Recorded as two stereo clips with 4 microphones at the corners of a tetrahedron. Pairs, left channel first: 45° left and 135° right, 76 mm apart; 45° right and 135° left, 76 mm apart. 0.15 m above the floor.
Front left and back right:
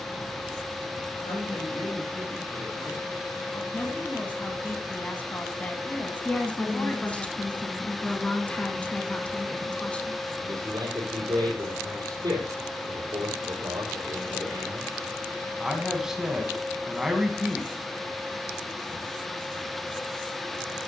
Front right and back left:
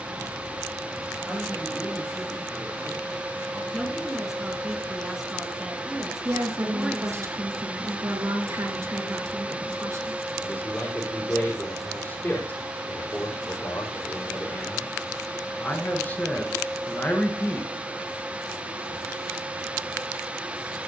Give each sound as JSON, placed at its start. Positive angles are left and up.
{"t": 1.2, "sound": "a man speaking", "azimuth_deg": 60, "distance_m": 7.5}
{"t": 3.7, "sound": "a woman speaking", "azimuth_deg": 60, "distance_m": 1.6}
{"t": 6.2, "sound": "a woman speaking", "azimuth_deg": 115, "distance_m": 2.0}
{"t": 10.4, "sound": "a man speaking", "azimuth_deg": -105, "distance_m": 5.5}
{"t": 15.6, "sound": "a man speaking", "azimuth_deg": -60, "distance_m": 1.5}